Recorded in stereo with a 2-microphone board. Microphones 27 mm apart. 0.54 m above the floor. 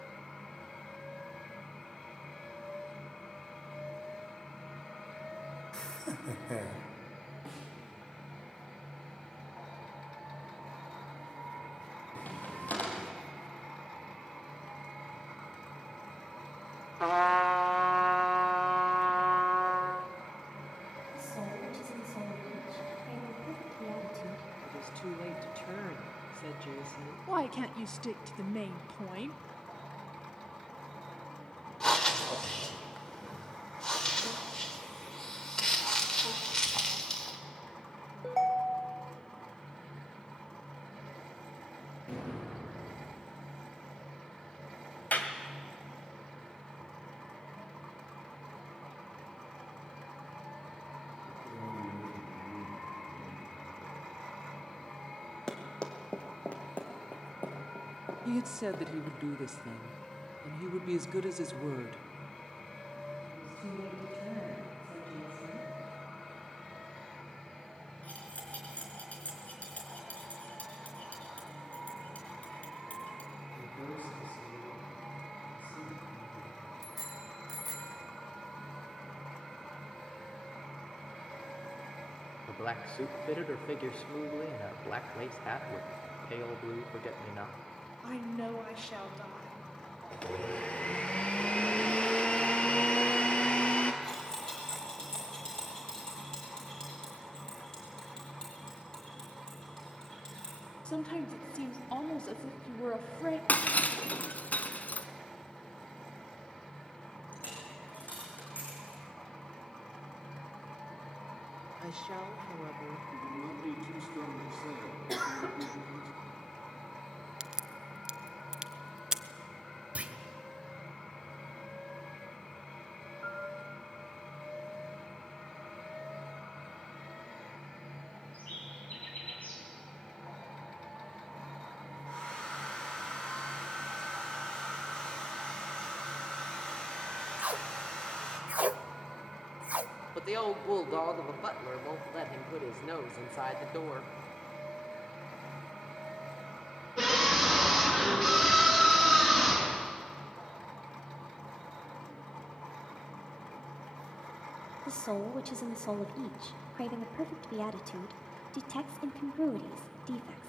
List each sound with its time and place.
5.7 s laughter: 25° left (ahead or behind), 2 m; by 6.8 s 20° left (ahead or behind), 2.5 m
7.5 s a snare drum: 15° left (ahead or behind), 8 m
12.2 s a crack: 70° left (ahead or behind), 4.5 m
17.0 s a trumpet: 10° right (ahead or behind), 0.8 m
21.1 s a woman speaking: 10° left (ahead or behind), 4 m
24.6 s a woman speaking: 45° left (ahead or behind), 1.7 m
27.3 s a woman speaking: 20° left (ahead or behind), 0.6 m
31.8 s breathing: 25° left (ahead or behind), 2 m
38.2 s a ringtone: 5° right (ahead or behind), 1.5 m
42.1 s an explosion: 45° left (ahead or behind), 10 m
45.1 s a clap: 75° left (ahead or behind), 2 m
51.3 s a man speaking: 75° left (ahead or behind), 8 m
55.5 s running footsteps: 30° left (ahead or behind), 2.0 m; by 59.2 s 75° left (ahead or behind), 5.5 m
58.2 s a woman speaking: 20° right (ahead or behind), 0.9 m
63.3 s a woman speaking: 50° left (ahead or behind), 4.5 m
68.0 s cutlery clinking: 65° left (ahead or behind), 4 m
73.5 s a man speaking: 80° left, 9 m
76.8 s a bicycle bell: 5° left (ahead or behind), 5.5 m
82.5 s a man speaking: 45° left (ahead or behind), 1.0 m
88.0 s a woman speaking: 20° left (ahead or behind), 2.5 m
90.1 s a blender: 35° left (ahead or behind), 2.5 m
94.0 s cutlery clinking: 15° left (ahead or behind), 8.5 m
100.8 s a woman speaking: 35° left (ahead or behind), 1.6 m
103.5 s breaking glass: 75° left (ahead or behind), 1.0 m
107.3 s a dropped coin: 85° left, 6 m
111.8 s a woman speaking: 25° right (ahead or behind), 1.3 m
113.1 s a man speaking: centre (ahead or behind), 6.5 m
115.1 s a cough: centre (ahead or behind), 1.1 m
117.4 s a crack: 30° right (ahead or behind), 0.8 m
120.0 s a clunk: 55° right (ahead or behind), 1.8 m
123.2 s a piano: 45° left (ahead or behind), 4.5 m
128.3 s a bird: 60° left (ahead or behind), 5 m
132.1 s a hair dryer: 40° left (ahead or behind), 3.5 m
137.4 s tape being pulled: 55° right (ahead or behind), 0.6 m
140.2 s a woman speaking: 25° left (ahead or behind), 1.4 m
147.0 s a scream: 10° left (ahead or behind), 7.5 m
154.8 s a woman speaking: 30° left (ahead or behind), 1.0 m